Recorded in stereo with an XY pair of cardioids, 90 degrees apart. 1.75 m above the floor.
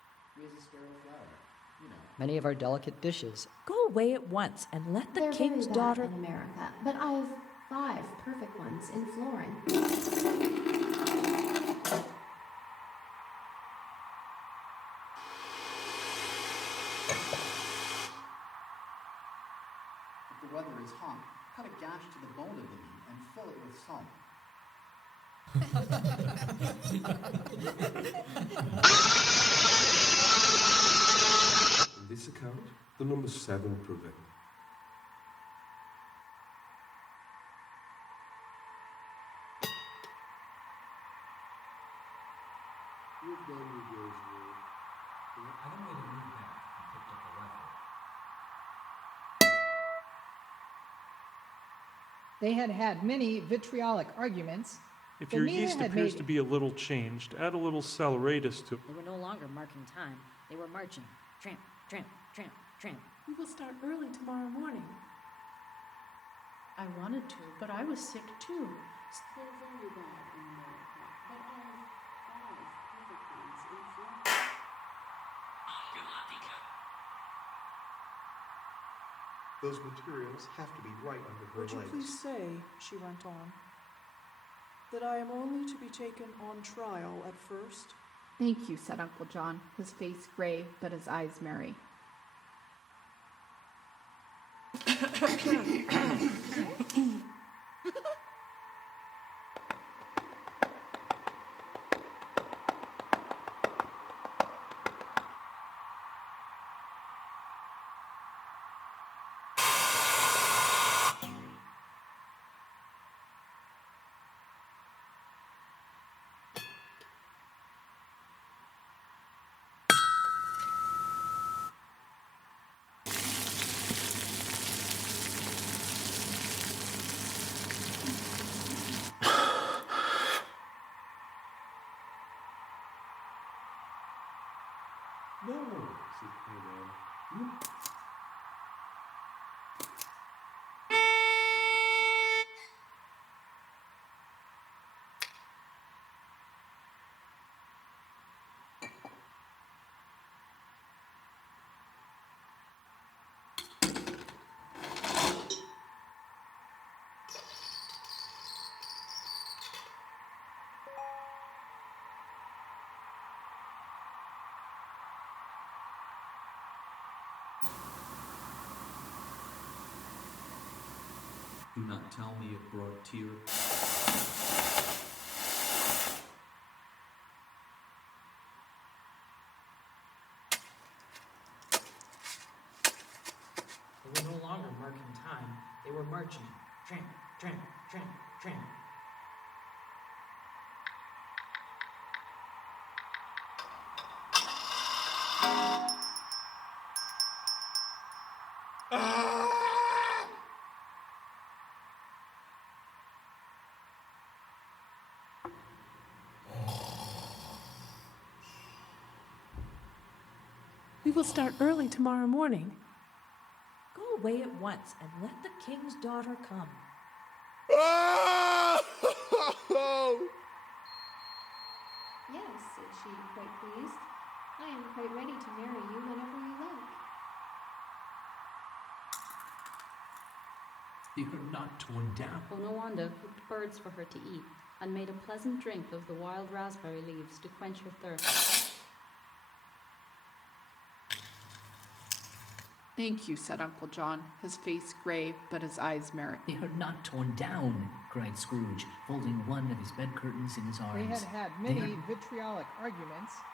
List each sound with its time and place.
0.3 s a man speaking: 55° left, 3.5 m
2.2 s a man speaking: 60° left, 0.6 m
3.7 s a woman speaking: 65° left, 0.5 m
5.1 s a woman speaking: 70° left, 2.5 m
9.7 s a splash: 65° left, 3 m
11.8 s a door slam: 70° left, 1.6 m
15.2 s a hair dryer: 65° left, 3 m
17.1 s a clink: 65° left, 5 m
20.3 s a man speaking: 65° left, 5 m
25.5 s laughter: 65° right, 1.5 m
28.8 s a scream: 15° left, 0.6 m
32.0 s a man speaking: 55° left, 2 m
39.6 s a bell: 45° left, 0.9 m
43.2 s a man speaking: 60° left, 5 m
45.6 s a man speaking: 60° left, 5.5 m
49.4 s a guitar: 25° right, 0.7 m
52.4 s a woman speaking: 55° right, 0.7 m
55.2 s a man speaking: straight ahead, 1.0 m
58.9 s a man speaking: 30° left, 1.1 m
63.3 s a woman speaking: 60° left, 2.5 m
66.8 s a woman speaking: 60° left, 2 m
69.3 s a woman speaking: 55° left, 5 m
74.2 s a clap: 70° left, 1.3 m
75.7 s whispering: 40° left, 2.5 m
79.6 s a man speaking: 55° left, 2.5 m
81.5 s a woman speaking: 35° left, 1.5 m
88.4 s a woman speaking: 45° right, 0.8 m
94.7 s throat clearing: 65° right, 1.0 m
97.8 s a giggle: 10° right, 0.5 m
99.6 s tapping: 15° left, 0.9 m
109.6 s a hair dryer: 10° left, 1.2 m
111.2 s a clunk: 60° left, 1.7 m
116.5 s a bell: 60° left, 1.4 m
119.9 s a chime: 40° left, 0.6 m
123.1 s boiling: 20° right, 0.6 m
129.2 s breathing: 20° right, 1.0 m
135.4 s a man speaking: 55° left, 4 m
137.6 s a camera shutter: 15° left, 0.9 m
140.9 s a violin: 55° right, 0.5 m
142.5 s a gasp: 60° left, 4.5 m
145.2 s a finger snap: 65° left, 1.2 m
148.8 s a clink: 70° left, 2.5 m
153.6 s crushing: 55° left, 3 m
155.5 s a cowbell: 50° right, 0.9 m
157.3 s cutlery clinking: 60° left, 3.5 m
160.9 s a ringtone: 65° left, 2 m
167.6 s a hiss: 40° right, 0.8 m
171.8 s a man speaking: 55° left, 4 m
173.5 s a whoosh: 55° left, 3.5 m
180.5 s breathing: 25° right, 0.8 m
184.0 s a man speaking: 65° left, 4.5 m
190.9 s typing on a keyboard: 65° left, 1.5 m
193.6 s ticking: 65° left, 4.5 m
195.9 s a bell: 50° right, 0.5 m
198.9 s a scream: 55° left, 2.5 m
205.4 s snoring: 55° left, 2.5 m
211.1 s a woman speaking: 50° left, 0.5 m
213.9 s a woman speaking: 70° left, 1.4 m
217.7 s crying: 10° left, 0.5 m
220.8 s an alarm clock: 60° left, 4 m
222.3 s a woman speaking: 55° left, 5 m
229.1 s chewing: 70° left, 3 m
231.2 s a man speaking: 55° left, 3.5 m
232.5 s a woman speaking: 35° left, 1.4 m
238.2 s tearing paper: 40° left, 2 m
241.1 s tearing paper: 60° left, 4 m
243.0 s a woman speaking: 20° left, 1.1 m
246.5 s a man speaking: 70° left, 1.9 m
250.9 s a woman speaking: 5° left, 0.7 m